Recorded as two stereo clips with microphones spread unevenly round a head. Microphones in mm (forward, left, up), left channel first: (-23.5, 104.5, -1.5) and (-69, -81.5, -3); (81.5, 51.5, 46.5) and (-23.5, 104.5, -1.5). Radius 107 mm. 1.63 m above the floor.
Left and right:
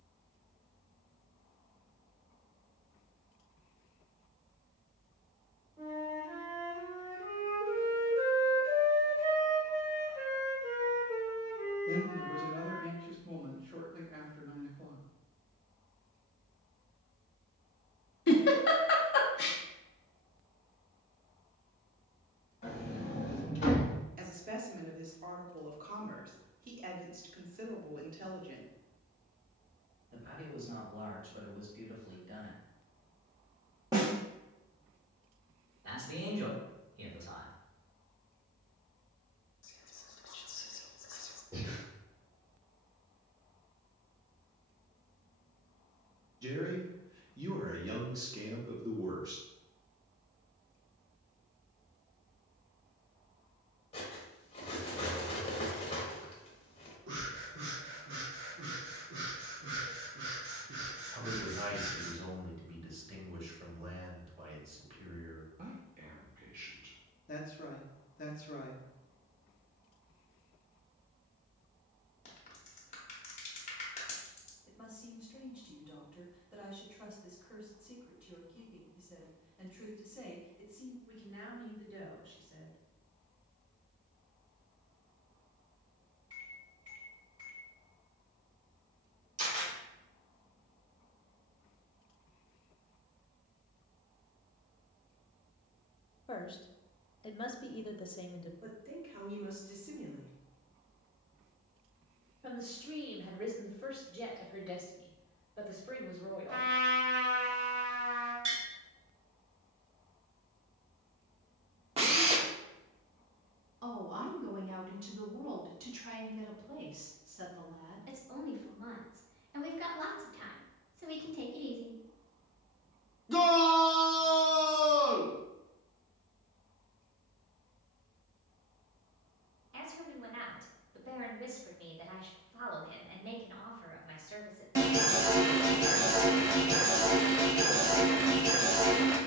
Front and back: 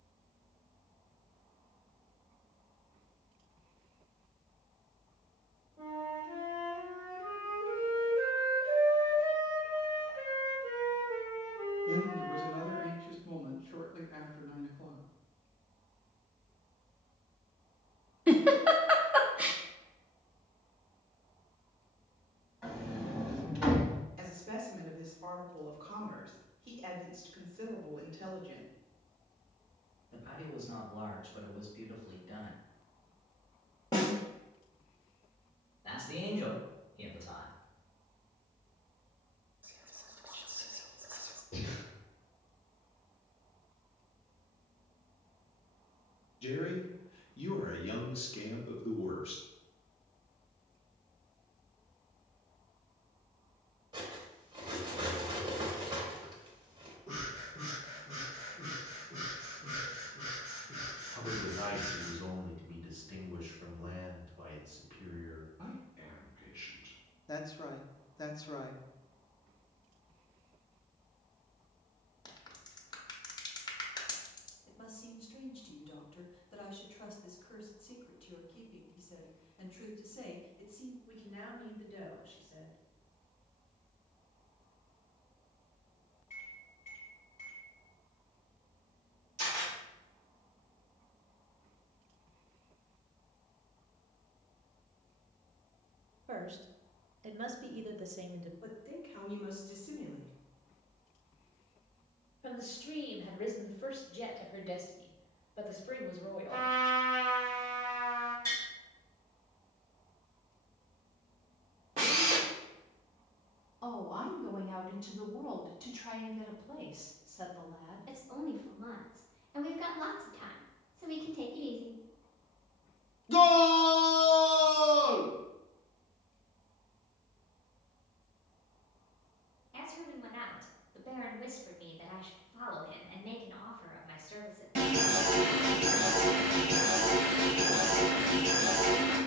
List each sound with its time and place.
5.8 s a flute: 145° right, 1.4 m
11.9 s a man speaking: 40° right, 1.5 m
18.3 s a giggle: 60° left, 0.6 m
22.6 s a sliding door: 40° left, 1.2 m
24.2 s a woman speaking: 145° right, 1.0 m
30.1 s a man speaking: 50° right, 1.3 m
33.9 s a snare drum: 35° right, 1.3 m
35.8 s a man speaking: 90° right, 1.8 m
39.6 s whispering: 85° left, 0.6 m
41.5 s breathing: 25° right, 1.0 m
46.4 s a man speaking: 30° right, 0.7 m
53.9 s cutlery clinking: 95° left, 0.9 m
57.1 s breathing: 115° right, 1.2 m
61.1 s a man speaking: 160° right, 1.7 m
65.6 s a man speaking: 105° right, 0.7 m
67.3 s a man speaking: 25° left, 0.5 m
72.2 s a crack: 20° left, 0.7 m
74.7 s a woman speaking: 20° right, 1.1 m
81.1 s a woman speaking: 70° right, 1.6 m
86.3 s a microwave: 35° right, 1.7 m
89.4 s a camera shutter: 145° right, 1.6 m
96.3 s a woman speaking: 140° left, 0.5 m
98.6 s a woman speaking: 45° right, 1.2 m
102.4 s a woman speaking: 35° right, 1.1 m
106.5 s a trumpet: 85° right, 0.7 m
108.5 s tapping: 90° right, 1.3 m
112.0 s a drill: 160° right, 0.7 m
113.8 s a woman speaking: 85° right, 1.4 m
118.1 s a woman speaking: 135° right, 1.3 m
123.3 s a shout: 15° right, 0.7 m
129.7 s a woman speaking: 80° right, 1.6 m
134.8 s an alarm: 175° right, 1.0 m